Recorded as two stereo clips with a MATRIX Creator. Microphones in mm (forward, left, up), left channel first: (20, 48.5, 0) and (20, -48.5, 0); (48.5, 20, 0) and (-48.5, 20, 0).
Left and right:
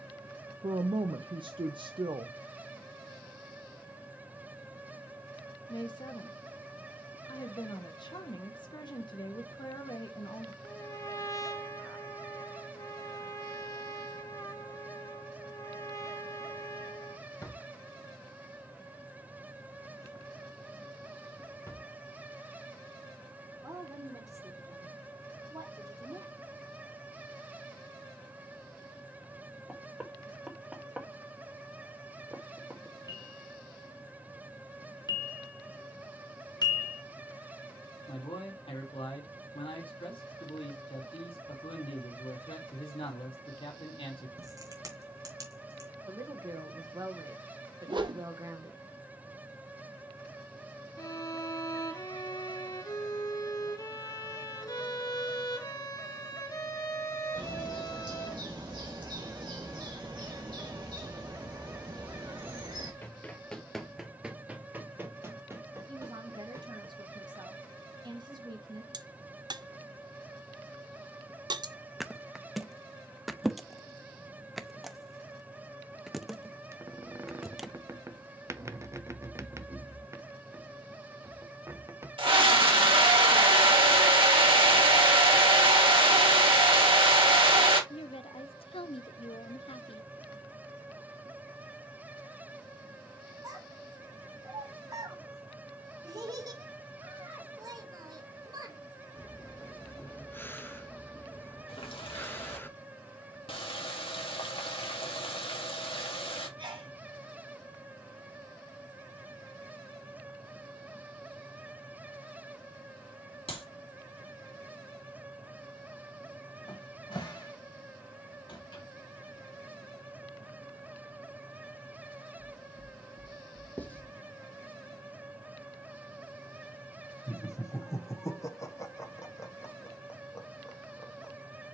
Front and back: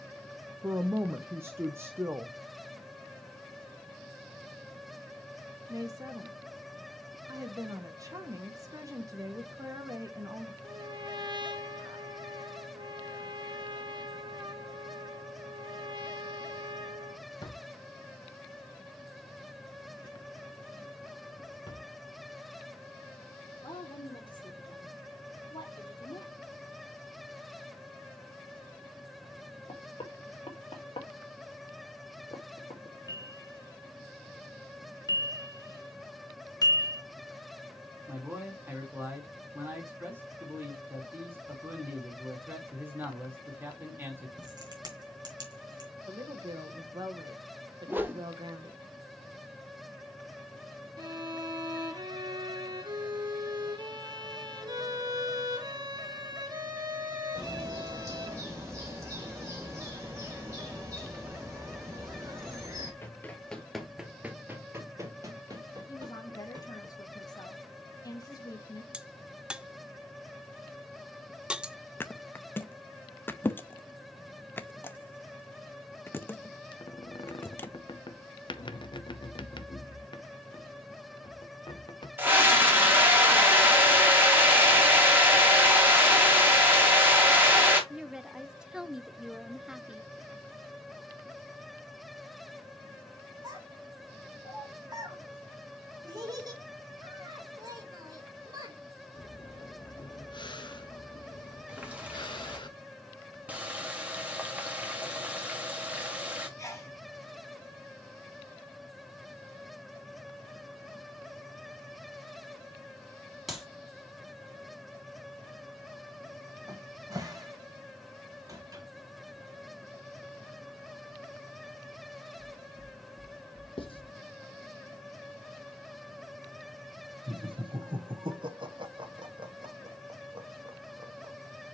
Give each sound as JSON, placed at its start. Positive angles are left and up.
{"t": 0.6, "sound": "a woman speaking", "azimuth_deg": -115, "distance_m": 0.6}
{"t": 5.7, "sound": "a woman speaking", "azimuth_deg": 125, "distance_m": 1.4}
{"t": 10.6, "sound": "a trumpet", "azimuth_deg": 140, "distance_m": 0.9}
{"t": 17.4, "sound": "a drawer", "azimuth_deg": 35, "distance_m": 2.5}
{"t": 23.6, "sound": "a woman speaking", "azimuth_deg": -40, "distance_m": 2.5}
{"t": 29.7, "sound": "knocking", "azimuth_deg": -10, "distance_m": 2.0}
{"t": 33.1, "sound": "a bell", "azimuth_deg": 50, "distance_m": 1.1}
{"t": 38.1, "sound": "a man speaking", "azimuth_deg": 110, "distance_m": 2.5}
{"t": 44.4, "sound": "a crack", "azimuth_deg": -135, "distance_m": 3.5}
{"t": 46.1, "sound": "a woman speaking", "azimuth_deg": -140, "distance_m": 1.6}
{"t": 47.9, "sound": "a whoosh", "azimuth_deg": -115, "distance_m": 0.9}
{"t": 51.0, "sound": "a violin", "azimuth_deg": 135, "distance_m": 2.0}
{"t": 57.4, "sound": "a bird", "azimuth_deg": -125, "distance_m": 3.0}
{"t": 63.0, "sound": "running footsteps", "azimuth_deg": 40, "distance_m": 1.5}
{"t": 65.9, "sound": "a woman speaking", "azimuth_deg": -50, "distance_m": 2.0}
{"t": 68.9, "sound": "a crack", "azimuth_deg": -105, "distance_m": 0.5}
{"t": 72.0, "sound": "a thud", "azimuth_deg": 0, "distance_m": 0.7}
{"t": 76.7, "sound": "a squeak", "azimuth_deg": -30, "distance_m": 0.7}
{"t": 82.2, "sound": "a scream", "azimuth_deg": -110, "distance_m": 3.0}
{"t": 87.9, "sound": "a woman speaking", "azimuth_deg": 95, "distance_m": 0.5}
{"t": 93.4, "sound": "a child speaking", "azimuth_deg": -135, "distance_m": 3.5}
{"t": 99.2, "sound": "breathing", "azimuth_deg": 25, "distance_m": 0.9}
{"t": 101.7, "sound": "a running tap", "azimuth_deg": 105, "distance_m": 1.7}
{"t": 106.6, "sound": "a sneeze", "azimuth_deg": -60, "distance_m": 2.0}
{"t": 113.5, "sound": "a clap", "azimuth_deg": 90, "distance_m": 2.5}
{"t": 116.7, "sound": "a cupboard door", "azimuth_deg": 125, "distance_m": 1.4}
{"t": 122.4, "sound": "knocking", "azimuth_deg": -90, "distance_m": 1.9}
{"t": 123.8, "sound": "writing", "azimuth_deg": 20, "distance_m": 1.1}
{"t": 127.3, "sound": "laughter", "azimuth_deg": 145, "distance_m": 1.1}